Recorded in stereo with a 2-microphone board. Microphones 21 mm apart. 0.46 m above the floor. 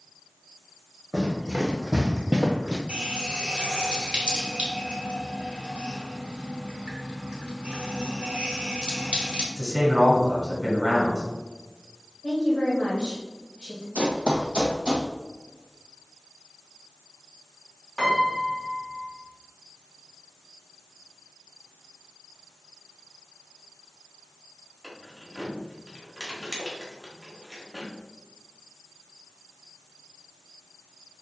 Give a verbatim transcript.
It's the same in all the clubs. I've been around. Thank you very much. She...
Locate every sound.
1.1 s running footsteps: 10° right (ahead or behind), 1.6 m; by 2.8 s 30° right (ahead or behind), 0.8 m
2.9 s a running tap: 55° right (ahead or behind), 1.2 m
9.6 s a man speaking: 5° right (ahead or behind), 1.8 m
12.2 s a woman speaking: 55° left (ahead or behind), 1.9 m
13.9 s running footsteps: 60° right (ahead or behind), 1.3 m; by 15.1 s 30° right (ahead or behind), 1.2 m
18.0 s a piano: 15° left (ahead or behind), 1.9 m
24.8 s keys jangling: 5° left (ahead or behind), 1.4 m